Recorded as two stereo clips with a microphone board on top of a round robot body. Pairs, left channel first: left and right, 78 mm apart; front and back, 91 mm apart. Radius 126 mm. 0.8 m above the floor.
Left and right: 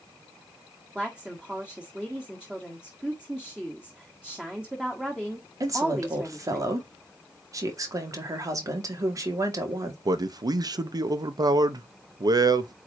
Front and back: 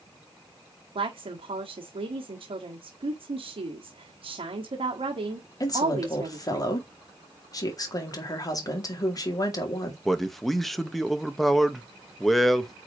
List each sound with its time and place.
0.9 s a woman speaking: 170° right, 1.6 m
5.6 s a woman speaking: 45° right, 2 m
10.1 s a man speaking: 90° right, 1.2 m